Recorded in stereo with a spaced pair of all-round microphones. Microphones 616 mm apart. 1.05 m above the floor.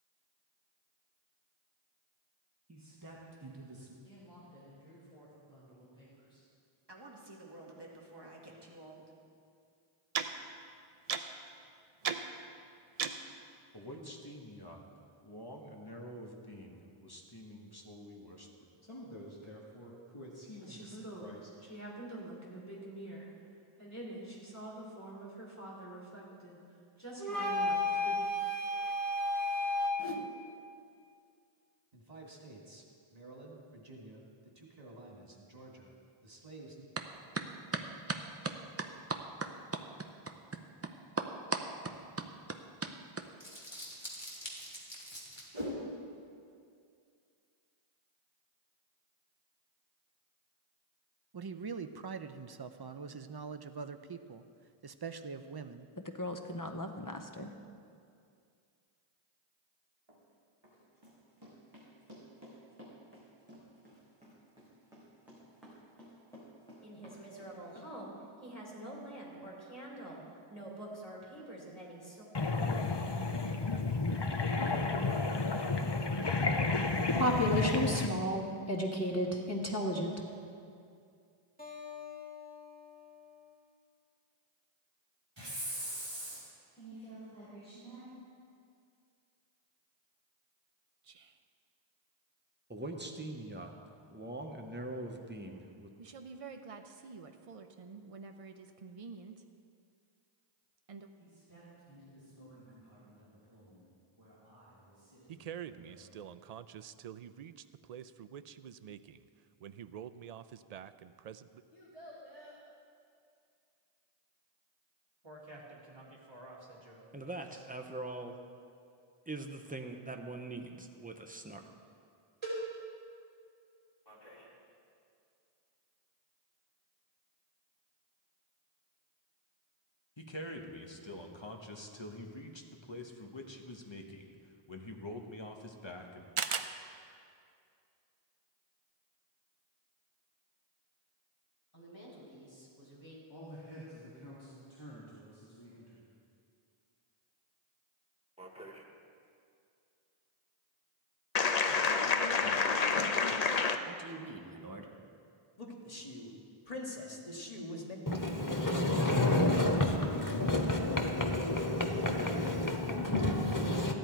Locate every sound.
2.7 s a man speaking: 25° right (ahead or behind), 1.6 m; by 3.9 s 45° right (ahead or behind), 1.7 m
4.0 s a woman speaking: 5° left (ahead or behind), 3.5 m
6.9 s a woman speaking: 40° right (ahead or behind), 1.8 m
10.2 s ticking: 65° right (ahead or behind), 0.7 m
13.7 s a man speaking: 35° left (ahead or behind), 1.4 m
18.8 s a man speaking: 45° left (ahead or behind), 1.5 m
20.6 s a woman speaking: 25° left (ahead or behind), 3 m
27.2 s a flute: centre (ahead or behind), 2.5 m
30.0 s a whoosh: 20° right (ahead or behind), 0.9 m
31.9 s a man speaking: 75° right (ahead or behind), 2 m
37.0 s a clap: 25° right (ahead or behind), 0.6 m
43.4 s crumpling: 50° left (ahead or behind), 2.5 m
45.5 s a whoosh: 45° right (ahead or behind), 4 m
51.3 s a man speaking: 40° right (ahead or behind), 0.5 m
56.0 s a woman speaking: 30° left (ahead or behind), 0.8 m
60.1 s running footsteps: 40° right (ahead or behind), 4 m; by 67.8 s 15° left (ahead or behind), 4.5 m
66.8 s a woman speaking: 70° left (ahead or behind), 3 m
72.3 s breathing: 40° left (ahead or behind), 0.6 m
77.1 s a woman speaking: 25° left (ahead or behind), 1.5 m
81.6 s a guitar: 15° left (ahead or behind), 2.5 m
85.4 s a hiss: 45° right (ahead or behind), 4 m
86.7 s a woman speaking: 10° left (ahead or behind), 4.5 m
91.0 s whispering: 55° right (ahead or behind), 0.8 m
92.7 s a man speaking: 15° right (ahead or behind), 0.8 m
96.0 s a woman speaking: 60° right (ahead or behind), 0.7 m
101.2 s a man speaking: 30° right (ahead or behind), 5 m
105.3 s a man speaking: 70° right (ahead or behind), 0.6 m
111.7 s a child speaking: 60° left (ahead or behind), 2.0 m
115.2 s a man speaking: 45° right (ahead or behind), 2.5 m
117.1 s a man speaking: 15° right (ahead or behind), 0.7 m
122.4 s a cowbell: 50° right (ahead or behind), 4.5 m
124.0 s a man speaking: 40° left (ahead or behind), 3.5 m
130.2 s a man speaking: 45° left (ahead or behind), 1.1 m
136.4 s a camera shutter: 50° right (ahead or behind), 0.6 m
141.7 s a woman speaking: 35° left (ahead or behind), 4 m
143.3 s a man speaking: 35° left (ahead or behind), 2 m
148.4 s a man speaking: 10° right (ahead or behind), 1.2 m
151.3 s a clap: 75° left (ahead or behind), 0.7 m
153.9 s a man speaking: 30° right (ahead or behind), 1.0 m
155.6 s a man speaking: 75° left (ahead or behind), 1.6 m
158.1 s a sliding door: 30° left (ahead or behind), 0.8 m